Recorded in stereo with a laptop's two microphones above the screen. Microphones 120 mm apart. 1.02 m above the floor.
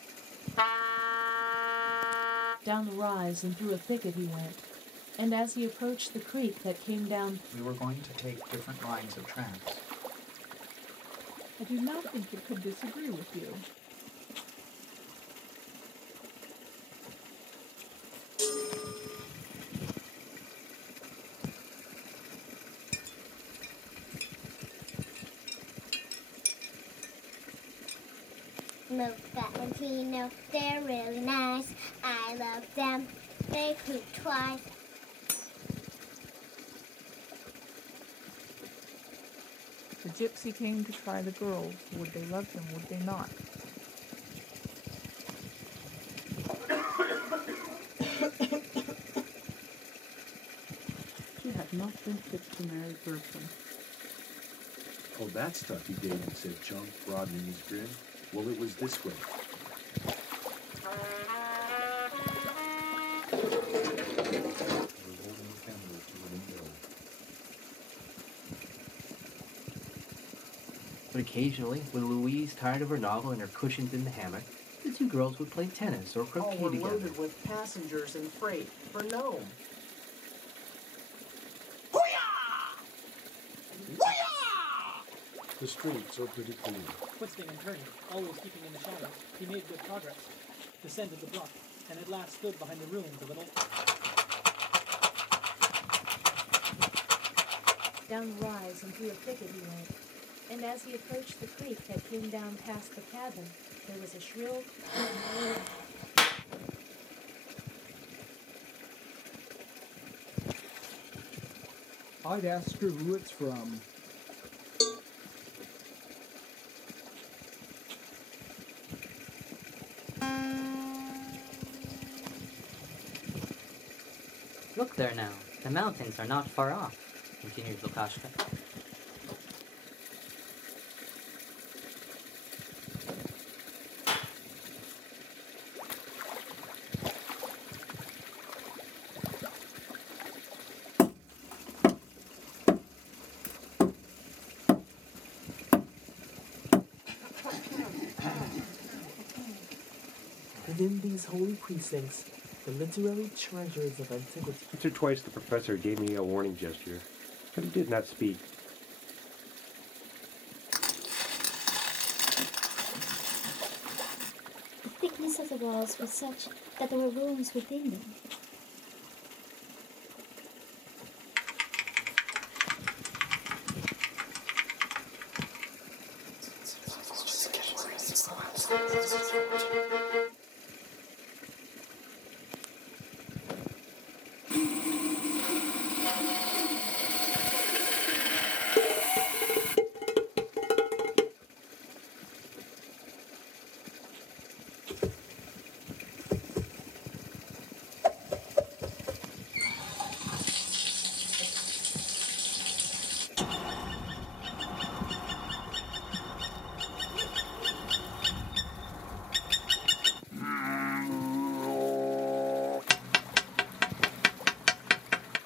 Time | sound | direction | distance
0.6 | a trumpet | 35° left (ahead or behind) | 1.3 m
2.6 | a woman speaking | 40° right (ahead or behind) | 0.7 m
7.5 | a man speaking | 20° left (ahead or behind) | 2.0 m
11.6 | a woman speaking | 20° right (ahead or behind) | 0.6 m
18.4 | a chime | 35° left (ahead or behind) | 1.8 m
22.9 | a clink | 20° left (ahead or behind) | 2 m
28.9 | singing | 15° left (ahead or behind) | 1.2 m
35.3 | cutlery clinking | 15° left (ahead or behind) | 0.6 m
40.0 | a woman speaking | 25° left (ahead or behind) | 0.6 m
46.5 | a cough | 20° right (ahead or behind) | 0.9 m
48.0 | a cough | 55° left (ahead or behind) | 0.9 m
51.4 | a woman speaking | 25° left (ahead or behind) | 0.8 m
55.1 | a man speaking | 25° left (ahead or behind) | 1.3 m
60.8 | a trumpet | 55° left (ahead or behind) | 1.2 m
63.3 | running footsteps | 40° left (ahead or behind) | 1.5 m
65.0 | a man speaking | 40° left (ahead or behind) | 1.8 m
71.1 | a man speaking | 15° left (ahead or behind) | 1.1 m
76.4 | a woman speaking | 30° left (ahead or behind) | 2.0 m
81.9 | a shout | 25° right (ahead or behind) | 0.7 m
85.6 | a man speaking | 45° left (ahead or behind) | 0.8 m
87.2 | a man speaking | 10° right (ahead or behind) | 0.9 m
93.6 | a rattle | 45° left (ahead or behind) | 1.3 m
98.1 | a woman speaking | centre (ahead or behind) | 0.7 m
104.8 | breathing | 55° left (ahead or behind) | 1.3 m
106.2 | a clap | 5° left (ahead or behind) | 0.7 m
112.2 | a woman speaking | 20° left (ahead or behind) | 0.6 m
114.8 | a cowbell | 5° left (ahead or behind) | 1.0 m
120.2 | a guitar | 10° left (ahead or behind) | 1.0 m
124.8 | a man speaking | 20° left (ahead or behind) | 0.6 m
128.4 | keys jangling | 30° left (ahead or behind) | 1.6 m
134.1 | a clap | 55° left (ahead or behind) | 1.3 m
141.0 | hammering | 20° left (ahead or behind) | 1.2 m
146.9 | throat clearing | 40° left (ahead or behind) | 1.9 m
150.7 | a woman speaking | 15° right (ahead or behind) | 1.0 m
154.7 | a man speaking | 15° left (ahead or behind) | 0.5 m
160.7 | crushing | 10° left (ahead or behind) | 1.1 m
164.8 | a woman speaking | 60° left (ahead or behind) | 0.9 m
171.4 | typing on a keyboard | 5° right (ahead or behind) | 1.0 m
176.4 | whispering | 30° right (ahead or behind) | 0.9 m
178.7 | a violin | 40° left (ahead or behind) | 1.3 m
184.5 | sawing | 10° left (ahead or behind) | 0.8 m
188.8 | dishes clattering | 60° left (ahead or behind) | 0.8 m
194.9 | a whoosh | 25° right (ahead or behind) | 0.7 m
199.5 | a running tap | 40° right (ahead or behind) | 0.8 m
203.4 | a bird | centre (ahead or behind) | 0.8 m
210.3 | singing | 20° left (ahead or behind) | 0.8 m
212.9 | ticking | 5° left (ahead or behind) | 0.6 m